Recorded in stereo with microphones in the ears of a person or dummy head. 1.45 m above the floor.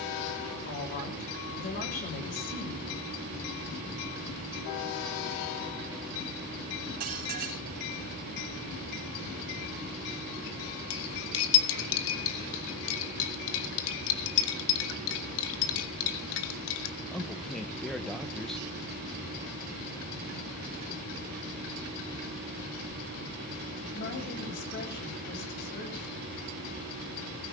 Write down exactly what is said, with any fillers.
All right, directions C. Uncle can't bear doctors. My indiscretion is to search.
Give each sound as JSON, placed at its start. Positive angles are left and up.
{"t": 0.7, "sound": "a woman speaking", "side_deg": 45, "distance_m": 6.5}
{"t": 7.0, "sound": "dishes clattering", "side_deg": -50, "distance_m": 3.5}
{"t": 10.9, "sound": "cutlery clinking", "side_deg": 75, "distance_m": 2.0}
{"t": 17.1, "sound": "a man speaking", "side_deg": 0, "distance_m": 1.1}
{"t": 23.9, "sound": "a woman speaking", "side_deg": 60, "distance_m": 8.0}